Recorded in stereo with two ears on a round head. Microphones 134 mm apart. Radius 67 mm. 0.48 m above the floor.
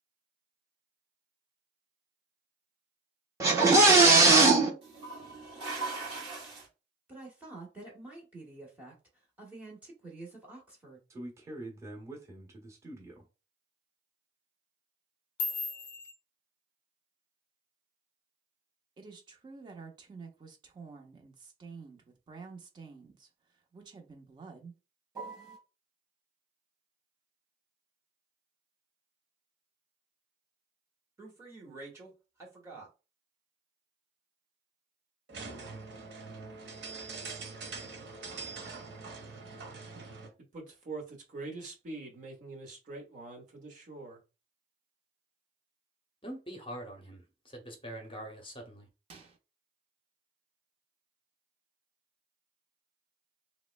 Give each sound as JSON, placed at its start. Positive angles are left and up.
{"t": 3.4, "sound": "a scream", "side_deg": -20, "distance_m": 0.9}
{"t": 4.8, "sound": "a toilet flushing", "side_deg": -35, "distance_m": 1.5}
{"t": 7.1, "sound": "a woman speaking", "side_deg": -10, "distance_m": 1.3}
{"t": 11.1, "sound": "a man speaking", "side_deg": -20, "distance_m": 1.2}
{"t": 15.4, "sound": "a chime", "side_deg": 70, "distance_m": 0.6}
{"t": 19.0, "sound": "a woman speaking", "side_deg": -30, "distance_m": 0.7}
{"t": 25.1, "sound": "a piano", "side_deg": -25, "distance_m": 1.2}
{"t": 31.2, "sound": "a man speaking", "side_deg": -20, "distance_m": 1.2}
{"t": 35.3, "sound": "a squeak", "side_deg": -75, "distance_m": 1.2}
{"t": 40.4, "sound": "a man speaking", "side_deg": -50, "distance_m": 1.1}
{"t": 46.2, "sound": "a man speaking", "side_deg": 35, "distance_m": 0.7}
{"t": 49.1, "sound": "a microwave", "side_deg": -35, "distance_m": 0.6}